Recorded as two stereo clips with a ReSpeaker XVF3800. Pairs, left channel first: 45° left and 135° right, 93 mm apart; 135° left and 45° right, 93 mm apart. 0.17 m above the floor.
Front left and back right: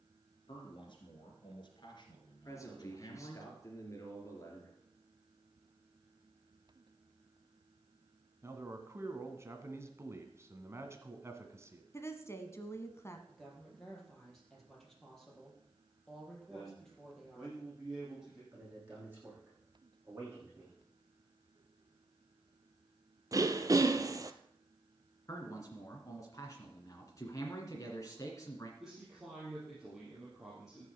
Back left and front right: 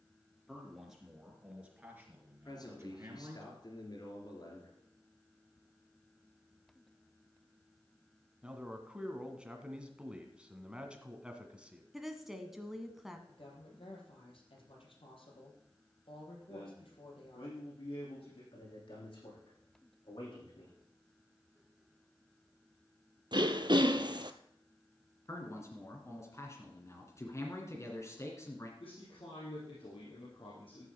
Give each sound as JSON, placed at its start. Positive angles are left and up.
{"t": 0.5, "sound": "a man speaking", "azimuth_deg": 45, "distance_m": 3.0}
{"t": 2.5, "sound": "a man speaking", "azimuth_deg": 95, "distance_m": 3.5}
{"t": 8.4, "sound": "a man speaking", "azimuth_deg": -115, "distance_m": 1.7}
{"t": 11.9, "sound": "a woman speaking", "azimuth_deg": 40, "distance_m": 1.2}
{"t": 13.3, "sound": "a woman speaking", "azimuth_deg": 130, "distance_m": 4.5}
{"t": 16.5, "sound": "a man speaking", "azimuth_deg": 140, "distance_m": 8.0}
{"t": 18.5, "sound": "a man speaking", "azimuth_deg": 155, "distance_m": 8.5}
{"t": 23.3, "sound": "throat clearing", "azimuth_deg": -85, "distance_m": 0.8}
{"t": 25.3, "sound": "a man speaking", "azimuth_deg": 85, "distance_m": 2.5}
{"t": 28.8, "sound": "a man speaking", "azimuth_deg": 140, "distance_m": 5.0}